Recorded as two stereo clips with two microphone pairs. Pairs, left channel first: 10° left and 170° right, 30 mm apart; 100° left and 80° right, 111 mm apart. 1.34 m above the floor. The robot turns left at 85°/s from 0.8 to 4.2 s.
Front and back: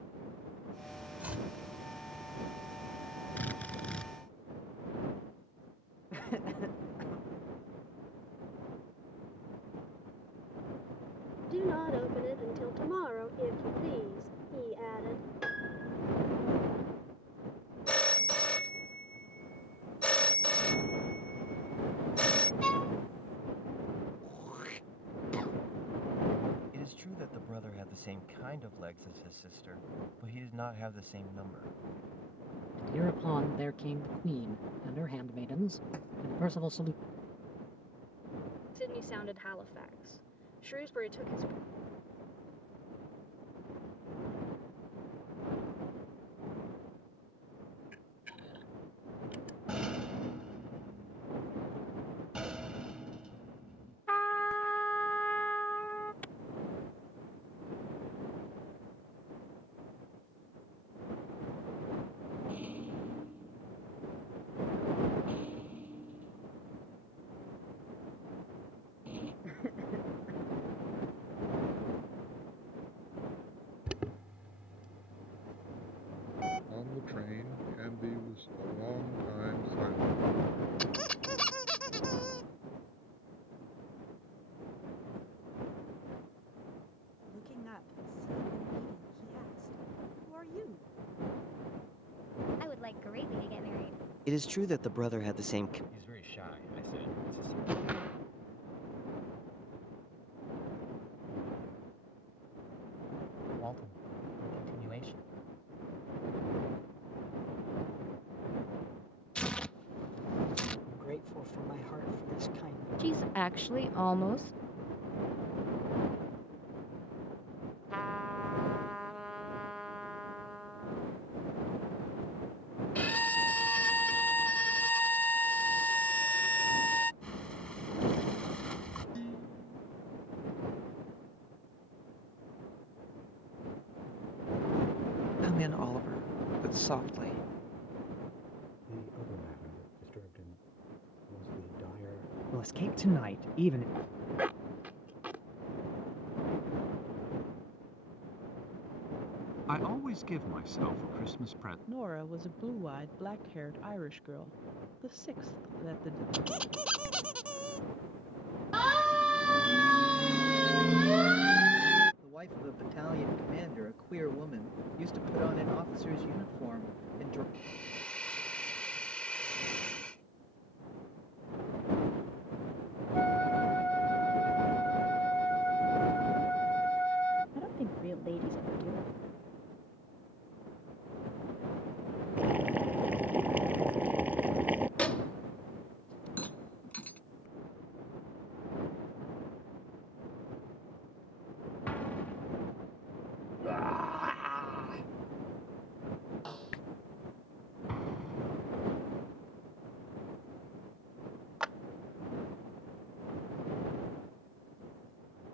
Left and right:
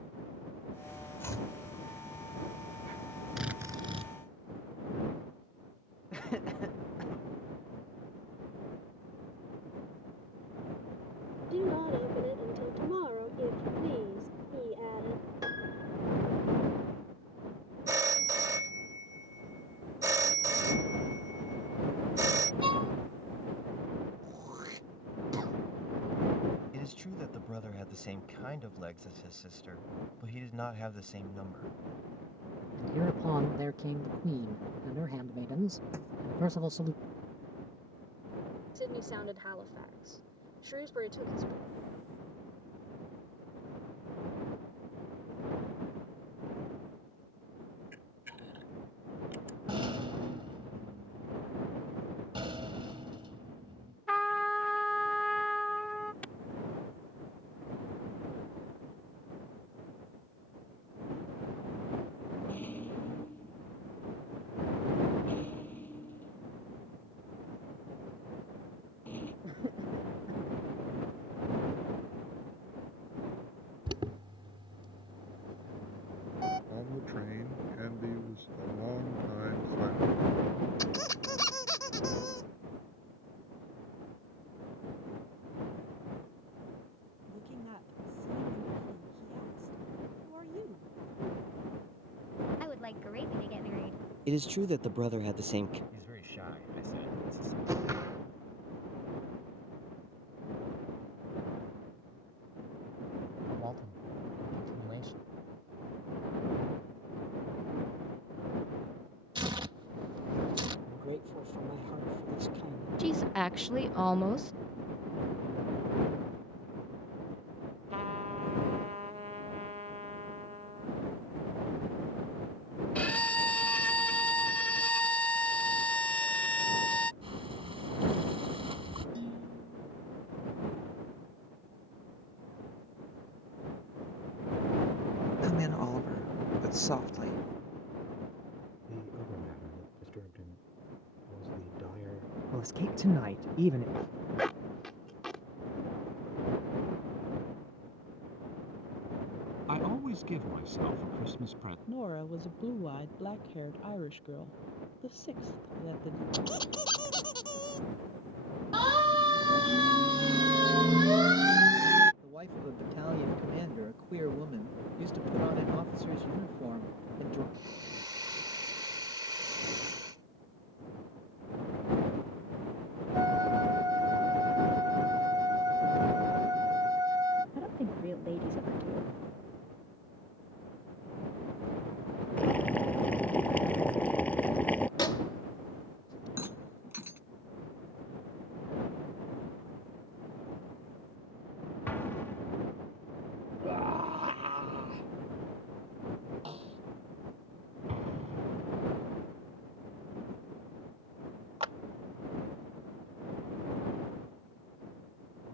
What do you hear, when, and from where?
1.2 s chopping: 170° left; by 1.5 s 150° left
3.4 s a drill: 10° left; by 4.1 s 55° right
6.1 s laughter: 20° left
11.4 s a woman speaking: 95° right
15.4 s a piano: 115° right
17.9 s a phone ringing: 20° right
22.6 s a violin: 40° right
24.2 s throat clearing: 25° right
26.7 s a man speaking: straight behind
32.8 s a man speaking: 25° right
35.9 s a thud: 15° right
38.8 s a woman speaking: 30° right
47.9 s a camera shutter: 150° right
49.7 s a rattle: 115° right
54.1 s a trumpet: 10° left
56.2 s a clap: 25° left
62.5 s a rattle: 175° left
69.4 s laughter: 125° right
73.9 s an alarm: 125° right
76.7 s a man speaking: 150° right
80.8 s a squeak: 45° left
87.3 s a woman speaking: 55° right
92.6 s a woman speaking: 25° left
94.3 s a man speaking: 55° right
95.9 s a man speaking: 10° right
97.7 s a whoosh: 145° right
103.6 s a man speaking: 30° right
109.3 s tearing paper: 35° right
110.9 s a man speaking: 55° right
113.0 s a woman speaking: 5° left
117.9 s a trumpet: 100° right
123.0 s a violin: 20° left
127.2 s breathing: 45° right
129.2 s dishes clattering: 40° right
135.4 s a woman speaking: 35° left
138.9 s a man speaking: 5° left
142.5 s a man speaking: 25° right
143.9 s a zipper: 175° right
149.7 s a man speaking: 95° right
151.9 s a woman speaking: 130° left
156.3 s a squeak: 145° left
158.7 s a siren: 120° right; by 162.1 s 150° right
162.2 s a man speaking: 110° right
167.5 s a hiss: 30° right
173.1 s a flute: 25° right
177.6 s a woman speaking: 10° right
182.4 s boiling: 175° left
185.0 s a microwave: 50° left
186.4 s a rattle: 10° right
191.9 s an explosion: 30° left
193.6 s a scream: 100° right
196.4 s a snare drum: 55° right
197.9 s an explosion: 90° right
201.6 s a clap: 105° right